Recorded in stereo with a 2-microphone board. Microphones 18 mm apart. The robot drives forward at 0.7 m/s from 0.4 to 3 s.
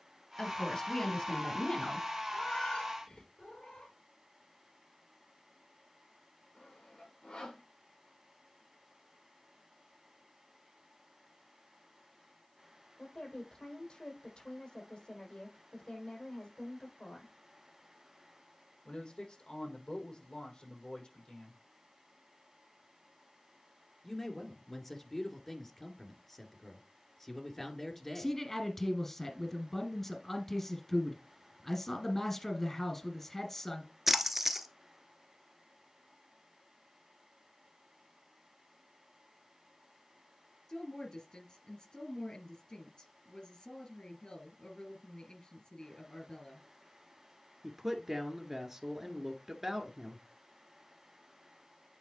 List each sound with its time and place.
0.4 s a woman speaking: 40° left (ahead or behind), 2.5 m; by 2.1 s 30° left (ahead or behind), 3.5 m
2.3 s a cat meowing: 75° left (ahead or behind), 5 m; by 3.9 s 70° left (ahead or behind), 5 m
6.5 s sawing: 70° left (ahead or behind), 6 m
13.0 s a woman speaking: 65° left (ahead or behind), 5 m
18.9 s a man speaking: 60° left (ahead or behind), 5 m
24.0 s a man speaking: 20° left (ahead or behind), 2 m
28.1 s a man speaking: 20° left (ahead or behind), 1.6 m
34.1 s a splash: 10° right (ahead or behind), 1.0 m
40.7 s a woman speaking: 45° left (ahead or behind), 2.5 m
47.6 s a woman speaking: 15° right (ahead or behind), 1.4 m